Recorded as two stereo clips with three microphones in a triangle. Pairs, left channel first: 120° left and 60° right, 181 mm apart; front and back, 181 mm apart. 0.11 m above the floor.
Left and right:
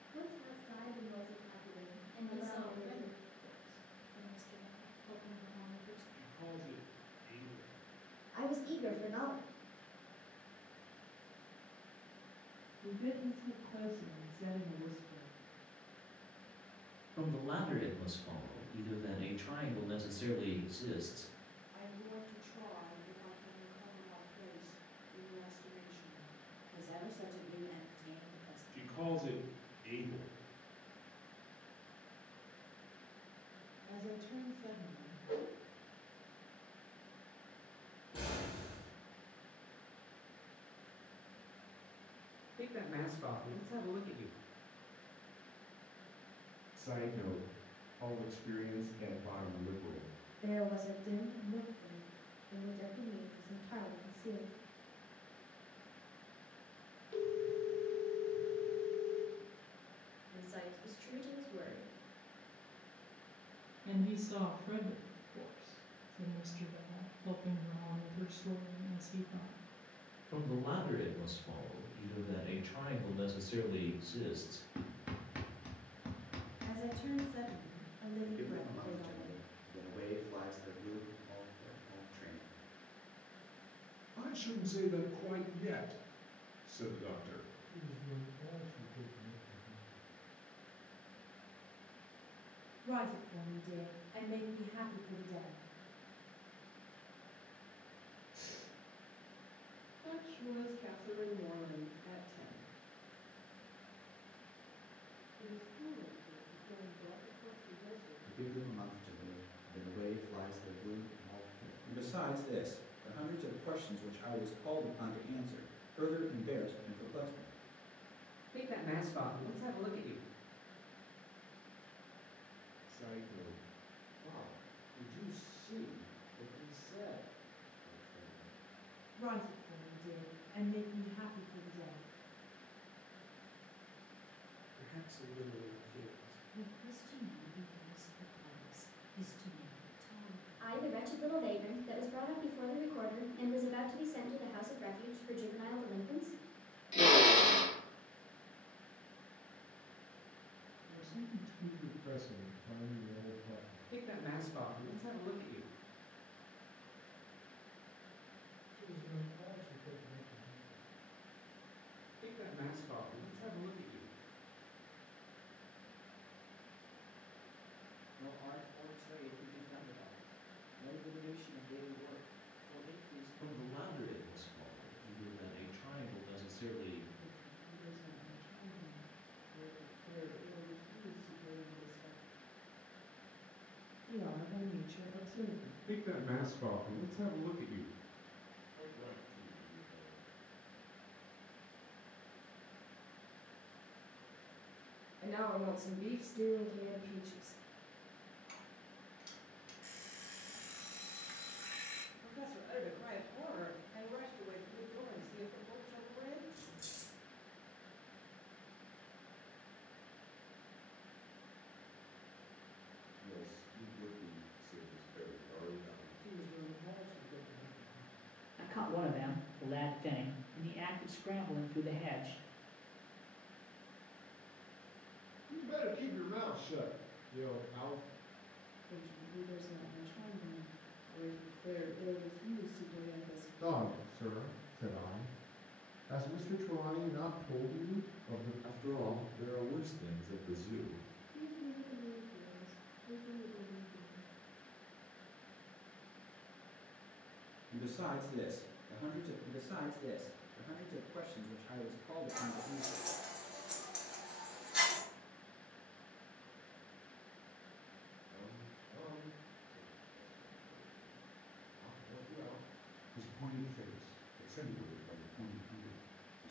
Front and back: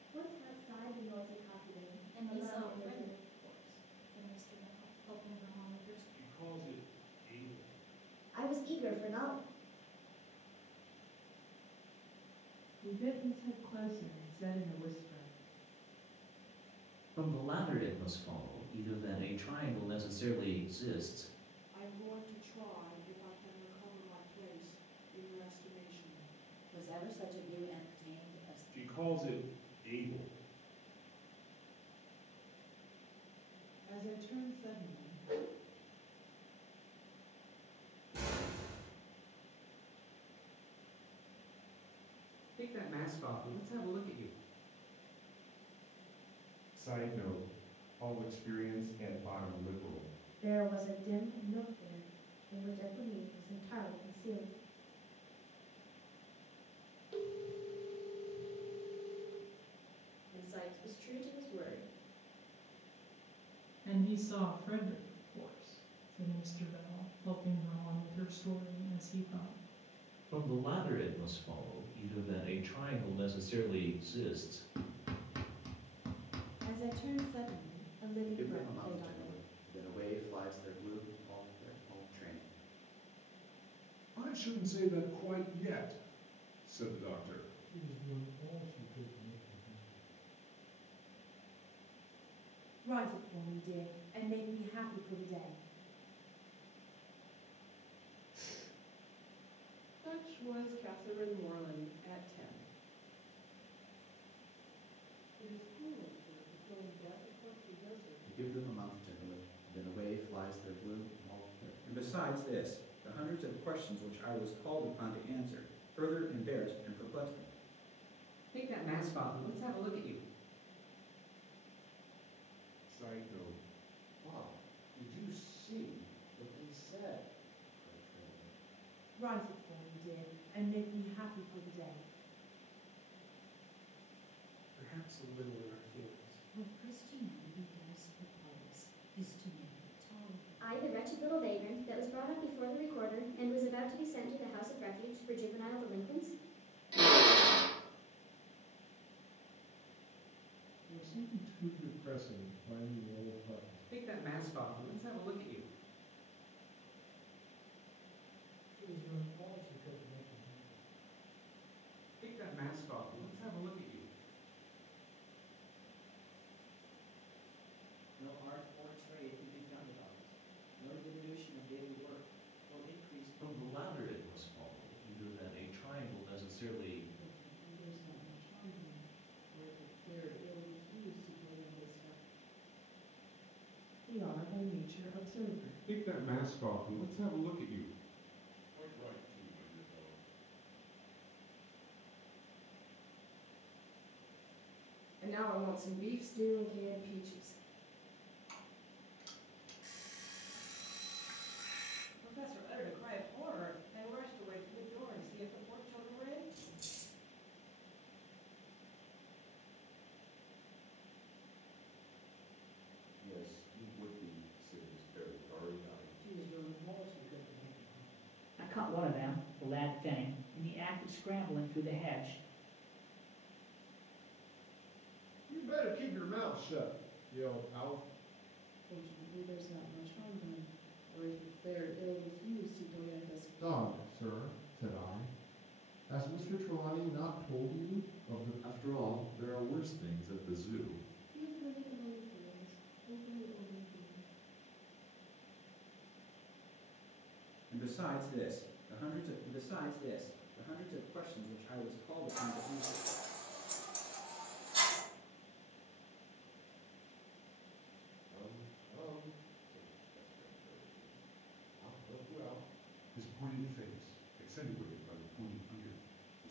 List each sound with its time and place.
0.1 s a woman speaking: 175° left, 1.1 m
2.1 s a woman speaking: 140° left, 1.9 m
6.1 s a man speaking: 155° left, 1.7 m
8.3 s a woman speaking: 160° left, 1.7 m
12.8 s a woman speaking: 55° right, 1.3 m
17.2 s a man speaking: 150° right, 1.1 m
21.7 s a woman speaking: 155° right, 1.7 m
26.7 s a woman speaking: 170° left, 1.5 m
28.7 s a man speaking: 145° right, 1.1 m
33.9 s a woman speaking: 155° left, 1.5 m
35.3 s a whoosh: 155° left, 1.6 m
38.1 s an explosion: straight behind, 1.2 m
42.6 s a man speaking: 5° right, 1.1 m
46.8 s a man speaking: 95° right, 1.6 m
50.4 s a woman speaking: 115° right, 1.6 m
57.1 s a phone ringing: 140° left, 0.9 m
60.3 s a woman speaking: 25° left, 1.1 m
63.9 s a woman speaking: 60° right, 1.3 m
70.3 s a man speaking: 170° left, 1.8 m
74.8 s hammering: 135° right, 0.7 m
76.6 s a woman speaking: 165° right, 1.1 m
78.3 s a man speaking: 165° right, 1.2 m
84.2 s a man speaking: 165° right, 1.1 m
87.7 s a man speaking: 30° left, 1.4 m
92.8 s a woman speaking: 165° left, 1.6 m
98.3 s breathing: 55° left, 0.6 m
100.0 s a woman speaking: 140° left, 1.5 m
105.4 s a woman speaking: 155° left, 1.9 m
108.3 s a man speaking: 35° right, 1.5 m
111.8 s a man speaking: 105° right, 1.4 m
118.5 s a man speaking: 170° right, 1.5 m
122.9 s a man speaking: 160° left, 1.4 m
124.2 s a man speaking: 165° right, 1.6 m
129.2 s a woman speaking: 75° left, 1.2 m
134.8 s a man speaking: 120° right, 1.2 m
136.5 s a woman speaking: 30° right, 1.1 m
140.6 s a woman speaking: 30° left, 1.1 m
146.9 s a drill: 130° left, 0.6 m
150.9 s a man speaking: 40° right, 1.3 m
153.9 s a man speaking: 120° left, 1.1 m
158.8 s a man speaking: 30° left, 1.4 m
162.2 s a man speaking: 80° right, 1.1 m
168.2 s a man speaking: 160° right, 1.9 m
173.4 s a man speaking: 130° left, 1.4 m
177.2 s a woman speaking: 175° right, 1.9 m
184.1 s a woman speaking: 120° right, 1.3 m
185.9 s a man speaking: 5° right, 1.3 m
188.7 s a man speaking: 175° left, 1.9 m
195.2 s a woman speaking: 140° right, 1.8 m
198.5 s keys jangling: 140° right, 1.1 m
199.8 s an alarm clock: 55° left, 0.6 m
202.2 s a man speaking: 145° right, 1.4 m
206.5 s keys jangling: 170° right, 1.2 m
213.2 s a man speaking: 135° right, 1.4 m
216.2 s a man speaking: 170° left, 1.3 m
218.6 s a man speaking: 155° right, 1.6 m
225.5 s a man speaking: 65° right, 1.6 m
228.9 s a woman speaking: 140° left, 1.4 m
233.6 s a man speaking: 35° left, 1.3 m
238.6 s a man speaking: 90° right, 1.1 m
241.3 s a woman speaking: 120° left, 1.8 m
247.7 s a man speaking: 65° right, 1.6 m
249.4 s a man speaking: 20° right, 1.5 m
252.3 s scissors: 145° right, 1.0 m
258.3 s a man speaking: 110° right, 1.7 m
263.1 s a man speaking: 120° left, 1.5 m